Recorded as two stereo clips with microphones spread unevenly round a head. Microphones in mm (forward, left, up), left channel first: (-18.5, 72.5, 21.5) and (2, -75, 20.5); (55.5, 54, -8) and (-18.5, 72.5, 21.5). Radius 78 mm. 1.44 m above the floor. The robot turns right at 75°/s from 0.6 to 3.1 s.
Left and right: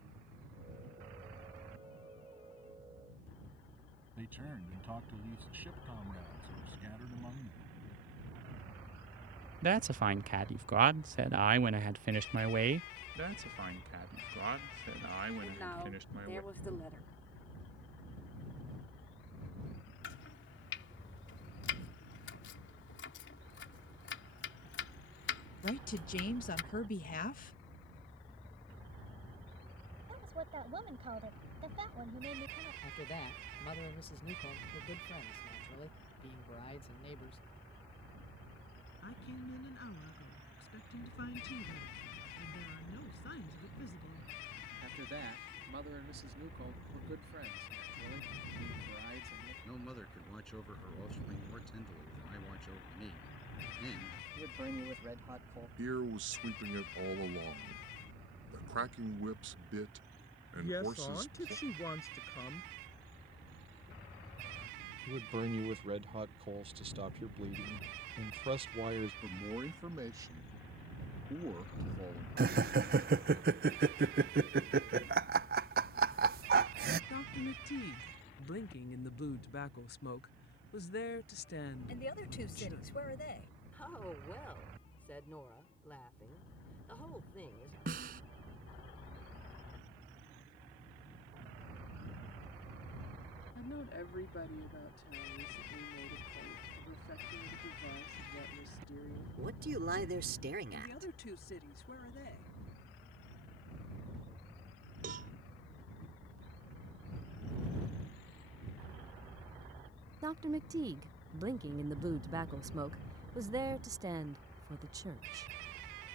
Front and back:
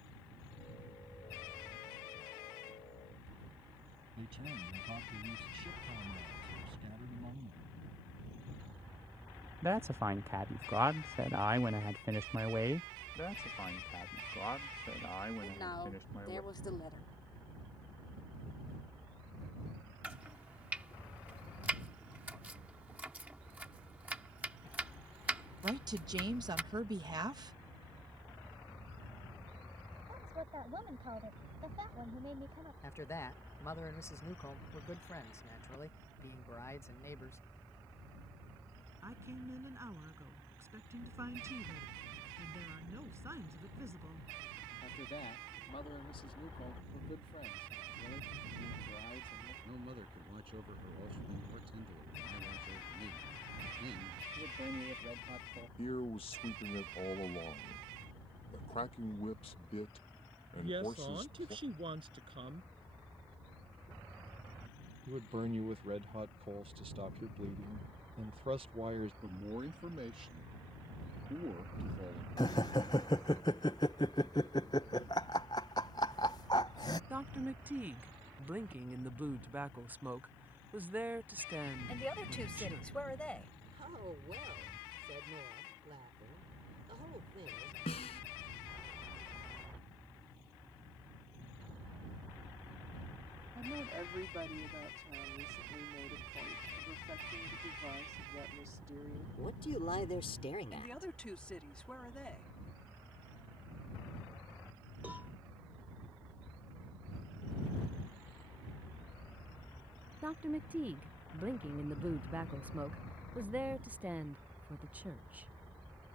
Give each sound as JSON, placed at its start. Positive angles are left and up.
{"t": 4.2, "sound": "a man speaking", "azimuth_deg": -160}
{"t": 9.6, "sound": "a man speaking", "azimuth_deg": -115}
{"t": 13.2, "sound": "a man speaking", "azimuth_deg": -90}
{"t": 15.4, "sound": "a woman speaking", "azimuth_deg": 20}
{"t": 20.0, "sound": "chopping", "azimuth_deg": 100}
{"t": 25.6, "sound": "a woman speaking", "azimuth_deg": 135}
{"t": 30.1, "sound": "a woman speaking", "azimuth_deg": -135}
{"t": 32.8, "sound": "a man speaking", "azimuth_deg": 45}
{"t": 39.0, "sound": "a woman speaking", "azimuth_deg": 115}
{"t": 44.8, "sound": "a man speaking", "azimuth_deg": -55}
{"t": 49.6, "sound": "a man speaking", "azimuth_deg": -175}
{"t": 54.4, "sound": "a man speaking", "azimuth_deg": -155}
{"t": 55.8, "sound": "a man speaking", "azimuth_deg": -70}
{"t": 60.6, "sound": "a woman speaking", "azimuth_deg": 170}
{"t": 65.1, "sound": "a man speaking", "azimuth_deg": -135}
{"t": 69.2, "sound": "a man speaking", "azimuth_deg": -150}
{"t": 72.4, "sound": "laughter", "azimuth_deg": -80}
{"t": 77.1, "sound": "a woman speaking", "azimuth_deg": 90}
{"t": 81.9, "sound": "a woman speaking", "azimuth_deg": 65}
{"t": 83.7, "sound": "a woman speaking", "azimuth_deg": 180}
{"t": 87.9, "sound": "a snare drum", "azimuth_deg": -45}
{"t": 93.5, "sound": "a woman speaking", "azimuth_deg": 115}
{"t": 99.4, "sound": "a man speaking", "azimuth_deg": -50}
{"t": 100.7, "sound": "a woman speaking", "azimuth_deg": 70}
{"t": 105.0, "sound": "a cowbell", "azimuth_deg": -120}
{"t": 110.2, "sound": "a woman speaking", "azimuth_deg": -145}